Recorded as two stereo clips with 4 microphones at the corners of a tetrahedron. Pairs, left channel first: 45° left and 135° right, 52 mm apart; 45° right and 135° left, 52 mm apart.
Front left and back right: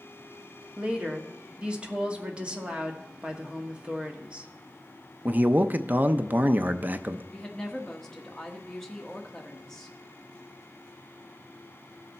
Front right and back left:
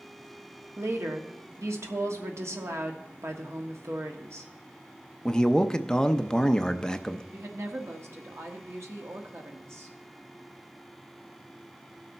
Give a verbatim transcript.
Later, these tolls were disallowed by the home authorities. When he awoke at dawn, the barnyard back of... He had never boasted either beauty or cleverness.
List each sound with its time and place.
0.8 s a woman speaking: 160° left, 1.4 m
5.2 s a man speaking: 110° right, 0.5 m
7.3 s a woman speaking: 125° left, 1.4 m